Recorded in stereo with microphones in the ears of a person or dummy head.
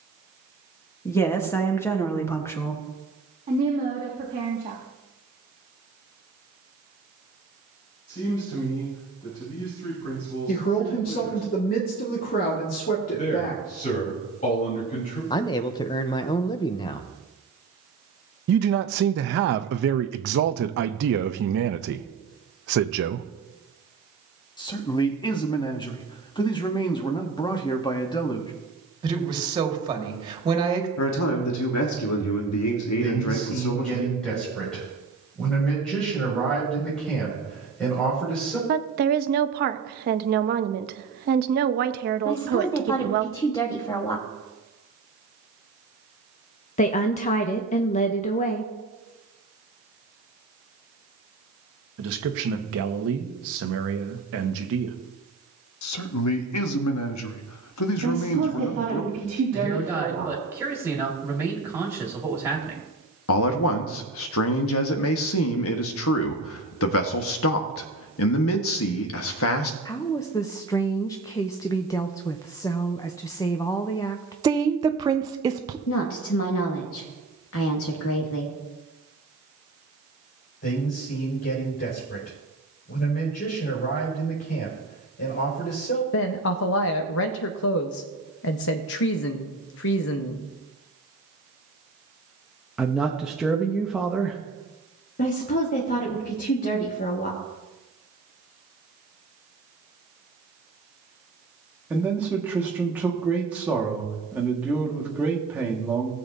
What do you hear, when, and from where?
1.1 s a woman speaking: 10° left (ahead or behind), 1.3 m
3.5 s a woman speaking: 30° right (ahead or behind), 2.0 m
8.1 s a man speaking: 20° left (ahead or behind), 5 m
10.5 s a woman speaking: 45° left (ahead or behind), 1.8 m
13.1 s a man speaking: 35° left (ahead or behind), 4 m
15.3 s a man speaking: 25° left (ahead or behind), 0.7 m
18.5 s a man speaking: 55° right (ahead or behind), 0.7 m
24.6 s a man speaking: 15° left (ahead or behind), 1.0 m
29.0 s a woman speaking: 25° right (ahead or behind), 1.8 m
31.0 s a man speaking: 90° left, 1.4 m
33.0 s a man speaking: 5° left (ahead or behind), 5.5 m
38.7 s a woman speaking: 50° right (ahead or behind), 0.8 m
42.2 s a woman speaking: 15° left (ahead or behind), 1.4 m
46.8 s a woman speaking: 40° left (ahead or behind), 0.7 m
52.0 s a man speaking: 70° right (ahead or behind), 1.2 m
55.8 s a man speaking: 85° left, 1.1 m
58.0 s a woman speaking: 45° right (ahead or behind), 3 m
59.5 s a man speaking: 15° right (ahead or behind), 2 m
63.3 s a man speaking: 70° left (ahead or behind), 1.2 m
69.8 s a woman speaking: 20° left (ahead or behind), 0.7 m
74.4 s a woman speaking: 20° right (ahead or behind), 0.6 m
75.9 s a woman speaking: 70° left (ahead or behind), 1.7 m
80.6 s a man speaking: 45° left (ahead or behind), 5 m
86.1 s a woman speaking: 65° left (ahead or behind), 1.0 m
92.8 s a man speaking: 5° right (ahead or behind), 0.7 m
95.2 s a woman speaking: 45° left (ahead or behind), 1.6 m
101.9 s a man speaking: 5° right (ahead or behind), 1.7 m